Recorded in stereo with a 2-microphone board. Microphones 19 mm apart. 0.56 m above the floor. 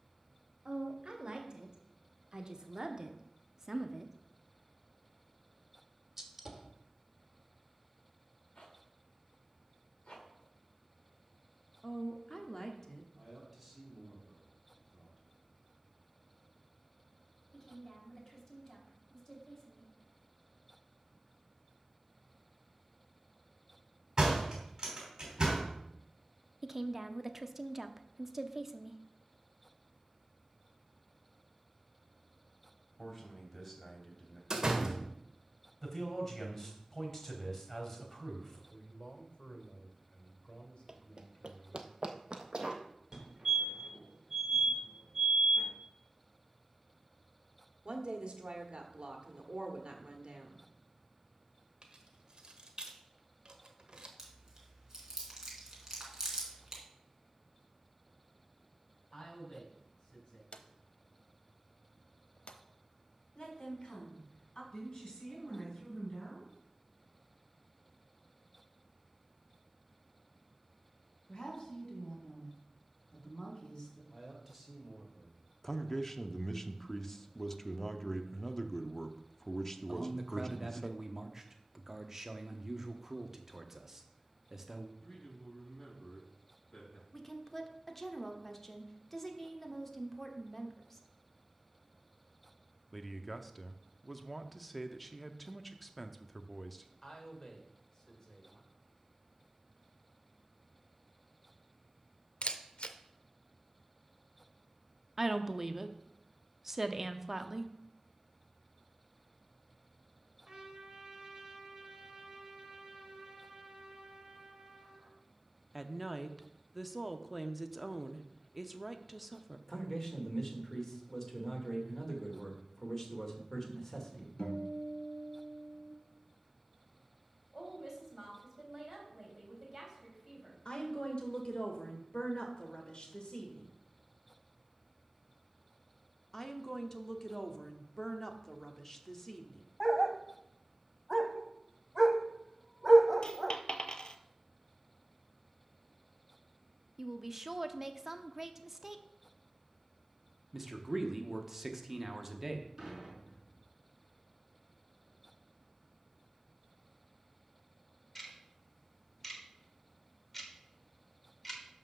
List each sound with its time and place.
0.7 s a woman speaking: 45° right (ahead or behind), 2 m; by 4.2 s 5° right (ahead or behind), 0.7 m
6.2 s a gunshot: 15° right (ahead or behind), 1.2 m
8.6 s a zipper: 60° left (ahead or behind), 1.9 m
11.8 s a woman speaking: 20° left (ahead or behind), 1.1 m
13.2 s a man speaking: 5° right (ahead or behind), 3.5 m
17.5 s a woman speaking: 25° left (ahead or behind), 3.5 m
24.2 s a door slam: 35° right (ahead or behind), 3.5 m
26.6 s a woman speaking: 15° right (ahead or behind), 0.6 m
33.0 s a man speaking: 10° left (ahead or behind), 3.5 m
34.5 s a door slam: 30° right (ahead or behind), 1.4 m
35.8 s a man speaking: 20° left (ahead or behind), 2.5 m
38.7 s a man speaking: 65° left (ahead or behind), 2.5 m
40.9 s running footsteps: 30° right (ahead or behind), 0.6 m; by 42.8 s 45° right (ahead or behind), 1.5 m
43.1 s a fire alarm: 30° right (ahead or behind), 3 m
47.9 s a woman speaking: 55° right (ahead or behind), 1.5 m
51.8 s keys jangling: 45° right (ahead or behind), 1.3 m
54.2 s chewing: 25° right (ahead or behind), 3 m
59.1 s a man speaking: 60° left (ahead or behind), 3.5 m
60.5 s a drawer: 75° left (ahead or behind), 0.7 m
63.4 s a woman speaking: 50° left (ahead or behind), 4 m
64.7 s a woman speaking: 45° left (ahead or behind), 5.5 m
71.3 s a woman speaking: 40° left (ahead or behind), 4 m
74.1 s a man speaking: 5° right (ahead or behind), 2 m
75.6 s a man speaking: 15° left (ahead or behind), 0.7 m
79.9 s a man speaking: 20° right (ahead or behind), 1.0 m
85.0 s a man speaking: 35° left (ahead or behind), 4.5 m
87.1 s a woman speaking: 10° left (ahead or behind), 1.2 m
92.9 s a man speaking: centre (ahead or behind), 0.7 m
97.0 s a man speaking: 30° left (ahead or behind), 2 m
102.4 s a camera shutter: 70° left (ahead or behind), 0.7 m
105.2 s a woman speaking: 20° right (ahead or behind), 0.6 m
110.5 s a trumpet: 30° right (ahead or behind), 1.9 m
115.7 s a woman speaking: 5° right (ahead or behind), 0.7 m
119.7 s a man speaking: 20° left (ahead or behind), 2 m
124.4 s a guitar: 55° left (ahead or behind), 4.5 m
127.5 s a woman speaking: 5° right (ahead or behind), 3.5 m
130.7 s a woman speaking: 50° left (ahead or behind), 1.5 m
136.3 s a woman speaking: 15° left (ahead or behind), 1.0 m
139.8 s a dog barking: 5° left (ahead or behind), 0.7 m
143.2 s a dropped coin: 50° left (ahead or behind), 0.7 m
147.0 s a woman speaking: 15° right (ahead or behind), 0.6 m
150.5 s a man speaking: 15° right (ahead or behind), 0.9 m
152.8 s dishes clattering: 20° right (ahead or behind), 5 m
158.2 s ticking: 10° left (ahead or behind), 1.5 m